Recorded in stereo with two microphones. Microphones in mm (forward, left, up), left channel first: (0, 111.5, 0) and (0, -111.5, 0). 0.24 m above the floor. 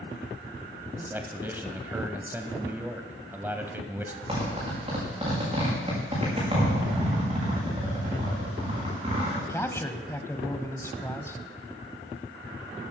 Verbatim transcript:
This expedition occurred in central New York, a latitude in which captured, echoed Morgan in surprise.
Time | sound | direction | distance
0.9 | a man speaking | 10° right (ahead or behind) | 0.9 m
4.3 | a zipper | 25° right (ahead or behind) | 7 m
9.5 | a man speaking | 10° left (ahead or behind) | 1.1 m